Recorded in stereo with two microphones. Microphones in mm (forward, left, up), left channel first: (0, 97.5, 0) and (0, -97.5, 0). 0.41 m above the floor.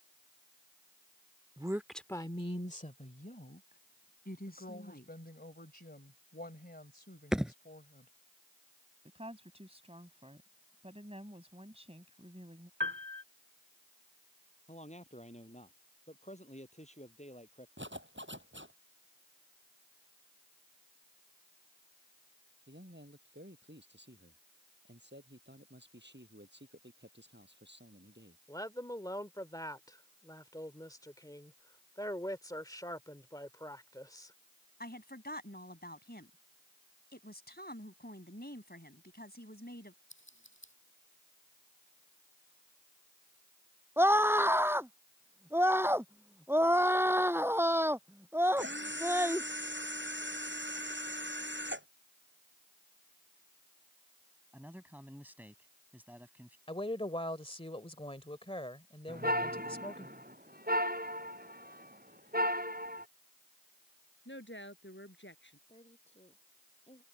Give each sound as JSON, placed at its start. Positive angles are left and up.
{"t": 1.6, "sound": "a woman speaking", "side_deg": -20}
{"t": 4.5, "sound": "a woman speaking", "side_deg": 55}
{"t": 7.3, "sound": "a thud", "side_deg": -5}
{"t": 9.1, "sound": "a woman speaking", "side_deg": -30}
{"t": 12.8, "sound": "a piano", "side_deg": -65}
{"t": 14.7, "sound": "a man speaking", "side_deg": 35}
{"t": 17.8, "sound": "a zipper", "side_deg": -75}
{"t": 22.7, "sound": "a man speaking", "side_deg": -65}
{"t": 28.5, "sound": "a woman speaking", "side_deg": 20}
{"t": 34.8, "sound": "a woman speaking", "side_deg": 55}
{"t": 40.1, "sound": "scissors", "side_deg": 80}
{"t": 44.0, "sound": "a scream", "side_deg": -10}
{"t": 48.6, "sound": "a drill", "side_deg": -70}
{"t": 54.5, "sound": "a man speaking", "side_deg": -10}
{"t": 56.7, "sound": "a woman speaking", "side_deg": 30}
{"t": 59.1, "sound": "a car horn", "side_deg": -50}
{"t": 64.2, "sound": "a woman speaking", "side_deg": 75}
{"t": 65.7, "sound": "a woman speaking", "side_deg": 30}